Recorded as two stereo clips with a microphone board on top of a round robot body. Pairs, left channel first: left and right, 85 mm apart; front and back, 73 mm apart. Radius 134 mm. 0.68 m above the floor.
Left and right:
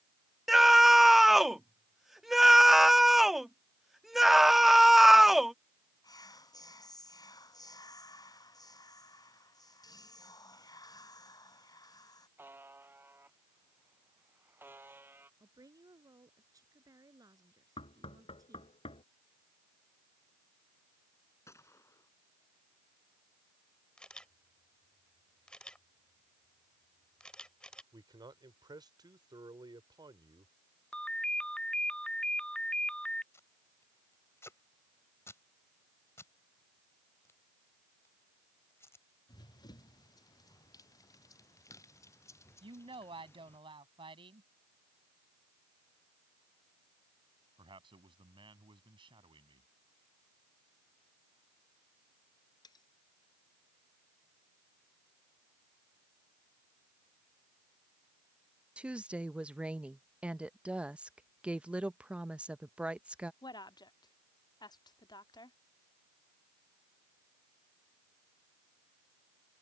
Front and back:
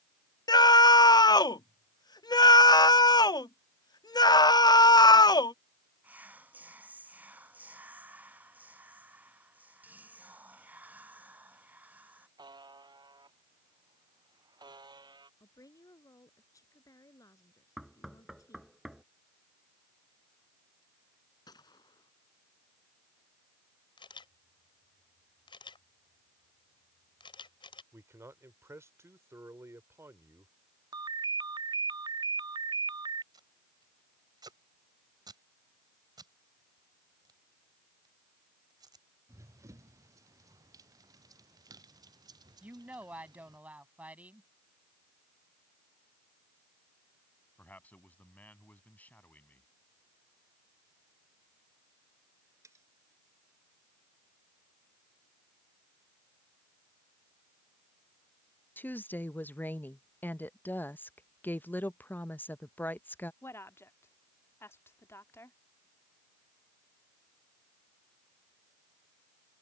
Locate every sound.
0.5 s a scream: 5° right
6.0 s whispering: 115° left
12.4 s a buzzer: 155° right
15.4 s a woman speaking: 40° right
17.8 s knocking: 95° left
21.5 s a gunshot: 35° left
24.0 s a camera shutter: 10° left
27.9 s a man speaking: 125° right
30.9 s a ringtone: 170° left
33.3 s tape being pulled: 150° left
39.3 s running footsteps: 130° left; by 43.6 s 155° left
42.6 s a woman speaking: 110° right
47.6 s a man speaking: 70° right
52.6 s cutlery clinking: 130° left
58.8 s a woman speaking: 30° right
63.4 s a woman speaking: 55° left